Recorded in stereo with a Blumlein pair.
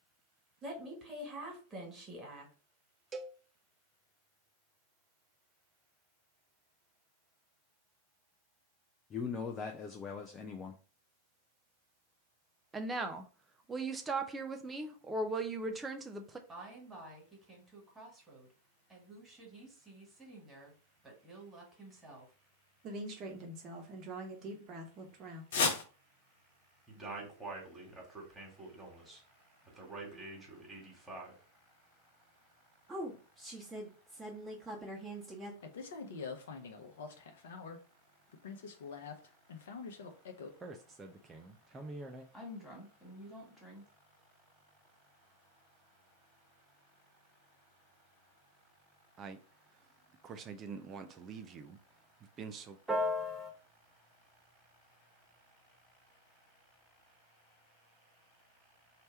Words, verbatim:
"Let me pay half then," she asked. You know that as well as anyone. And now, will you stop here with me, or will you return to the place? By and by he came to a crossroad, and who should he see sitting there but Ill Luck himself? Levine straightened himself, and drawing a deep breath, looked round. He died quietly after a painful illness, at the ripe age of eighty-five. "Oh," she said, suddenly clapping her hands together. At this idea of finding a lost half hour, the princess laughed and found herself echoed. "First," said the king, "tell me your name." "I'm drunk, and you don't drink." I, of course I didn't want to leave you. You've been so...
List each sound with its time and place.
0.6 s a woman speaking: 15° right, 2 m
3.1 s a cowbell: 20° right, 0.5 m
9.1 s a man speaking: 25° left, 0.6 m
12.7 s a woman speaking: 15° right, 0.7 m
16.5 s a woman speaking: 10° right, 1.9 m
22.8 s a woman speaking: 35° right, 1.3 m
25.5 s a whoosh: 55° left, 0.8 m
26.9 s a man speaking: 5° right, 1.8 m
32.9 s a woman speaking: 10° right, 1.4 m
35.6 s a man speaking: 60° left, 0.9 m
40.6 s a man speaking: 15° right, 0.6 m
42.3 s a woman speaking: straight ahead, 1.8 m
49.2 s a man speaking: 25° right, 0.6 m
52.9 s a piano: 10° right, 0.9 m